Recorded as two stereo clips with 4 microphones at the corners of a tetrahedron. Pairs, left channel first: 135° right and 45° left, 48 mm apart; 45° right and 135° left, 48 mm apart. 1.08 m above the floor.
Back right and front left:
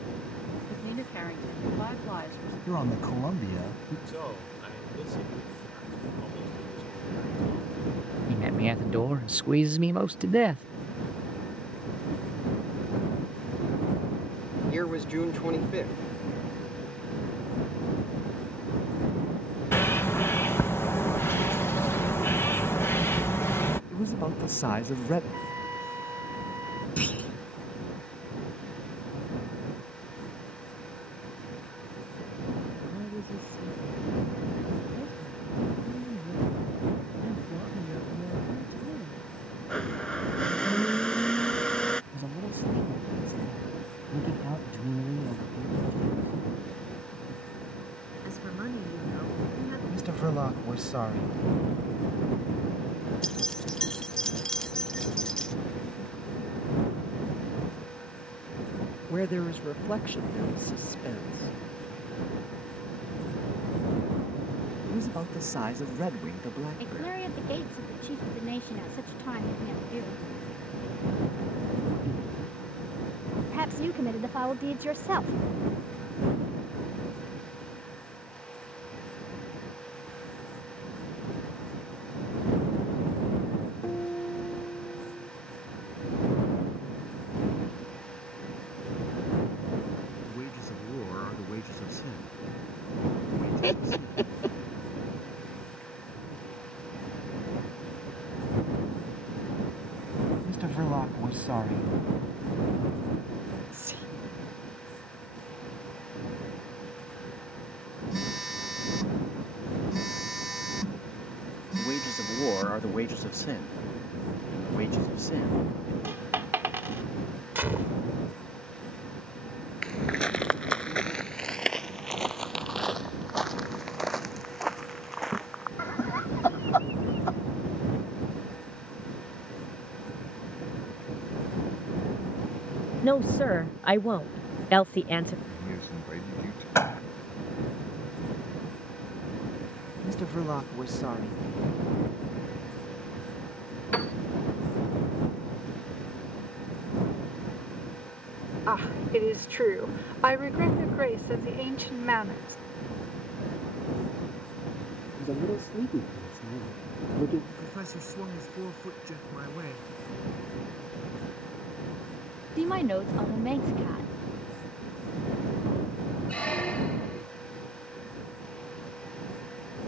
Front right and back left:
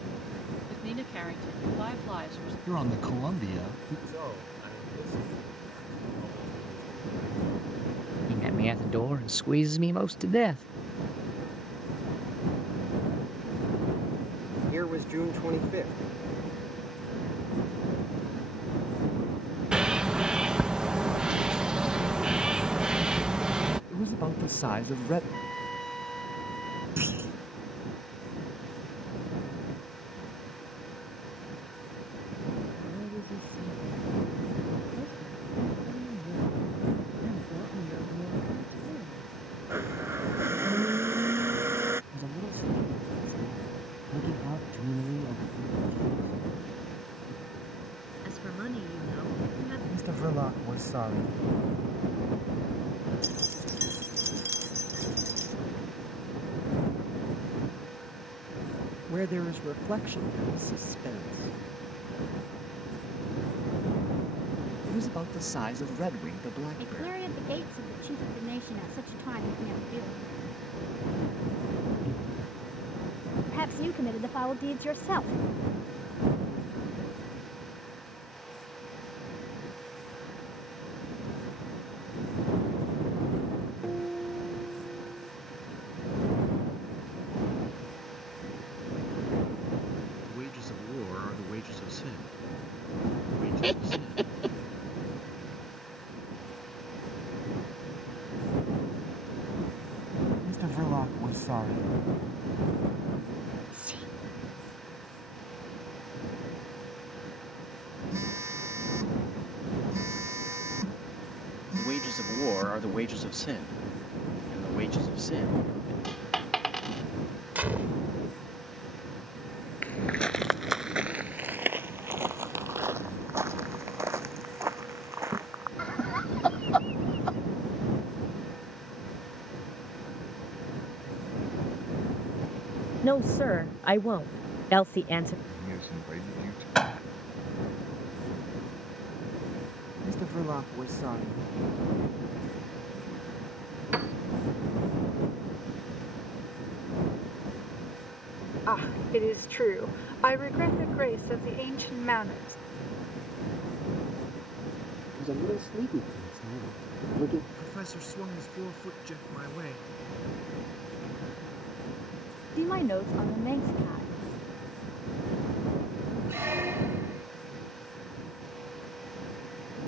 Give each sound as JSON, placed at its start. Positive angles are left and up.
{"t": 0.7, "sound": "a woman speaking", "azimuth_deg": -135}
{"t": 2.7, "sound": "a man speaking", "azimuth_deg": -130}
{"t": 4.1, "sound": "a man speaking", "azimuth_deg": 135}
{"t": 8.3, "sound": "a man speaking", "azimuth_deg": 15}
{"t": 14.7, "sound": "a man speaking", "azimuth_deg": 160}
{"t": 19.7, "sound": "a bird", "azimuth_deg": -150}
{"t": 23.9, "sound": "a man speaking", "azimuth_deg": -95}
{"t": 25.3, "sound": "a trumpet", "azimuth_deg": 30}
{"t": 27.0, "sound": "a clunk", "azimuth_deg": 170}
{"t": 32.9, "sound": "a woman speaking", "azimuth_deg": 90}
{"t": 39.7, "sound": "a blender", "azimuth_deg": 155}
{"t": 42.1, "sound": "a man speaking", "azimuth_deg": 90}
{"t": 48.2, "sound": "a woman speaking", "azimuth_deg": 65}
{"t": 49.9, "sound": "a man speaking", "azimuth_deg": 120}
{"t": 53.2, "sound": "keys jangling", "azimuth_deg": 150}
{"t": 59.1, "sound": "a man speaking", "azimuth_deg": 175}
{"t": 64.9, "sound": "a man speaking", "azimuth_deg": 45}
{"t": 66.8, "sound": "a woman speaking", "azimuth_deg": 180}
{"t": 72.0, "sound": "a cupboard door", "azimuth_deg": 55}
{"t": 73.5, "sound": "a woman speaking", "azimuth_deg": 5}
{"t": 83.8, "sound": "a guitar", "azimuth_deg": -140}
{"t": 90.3, "sound": "a man speaking", "azimuth_deg": -125}
{"t": 93.6, "sound": "laughter", "azimuth_deg": -130}
{"t": 100.5, "sound": "a man speaking", "azimuth_deg": 105}
{"t": 103.7, "sound": "whispering", "azimuth_deg": 75}
{"t": 108.1, "sound": "a phone buzzing", "azimuth_deg": 130}
{"t": 111.8, "sound": "a man speaking", "azimuth_deg": -125}
{"t": 116.0, "sound": "a dropped coin", "azimuth_deg": 35}
{"t": 117.5, "sound": "a gunshot", "azimuth_deg": 85}
{"t": 119.8, "sound": "footsteps", "azimuth_deg": -70}
{"t": 125.8, "sound": "laughter", "azimuth_deg": -110}
{"t": 133.0, "sound": "a woman speaking", "azimuth_deg": -80}
{"t": 135.4, "sound": "a man speaking", "azimuth_deg": -175}
{"t": 136.8, "sound": "a door slam", "azimuth_deg": -120}
{"t": 140.0, "sound": "a man speaking", "azimuth_deg": 135}
{"t": 143.9, "sound": "a piano", "azimuth_deg": 180}
{"t": 148.7, "sound": "a woman speaking", "azimuth_deg": 0}
{"t": 155.2, "sound": "a man speaking", "azimuth_deg": -160}
{"t": 157.5, "sound": "a man speaking", "azimuth_deg": 40}
{"t": 162.6, "sound": "a woman speaking", "azimuth_deg": -25}
{"t": 166.3, "sound": "a squeak", "azimuth_deg": 165}